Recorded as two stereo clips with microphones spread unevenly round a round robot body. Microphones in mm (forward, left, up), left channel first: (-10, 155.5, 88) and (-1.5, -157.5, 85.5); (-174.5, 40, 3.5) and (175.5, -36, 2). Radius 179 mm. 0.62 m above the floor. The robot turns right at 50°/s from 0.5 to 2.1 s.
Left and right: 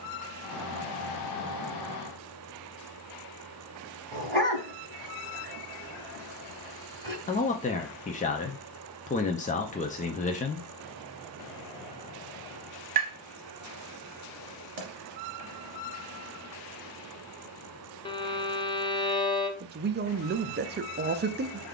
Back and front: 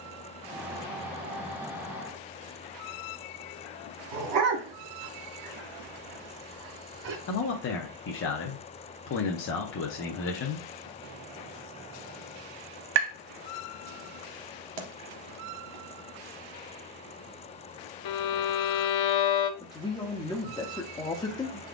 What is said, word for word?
"Hello up there," he shouted, pulling himself to a sitting position. We all know better all the day.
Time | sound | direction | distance
4.1 | a dog barking | 15° left | 1.9 m
7.3 | a man speaking | 145° left | 0.6 m
12.9 | tapping | 25° right | 0.7 m
14.8 | a splash | 35° right | 0.7 m
18.1 | a violin | 165° left | 0.5 m
19.6 | a man speaking | 120° right | 0.6 m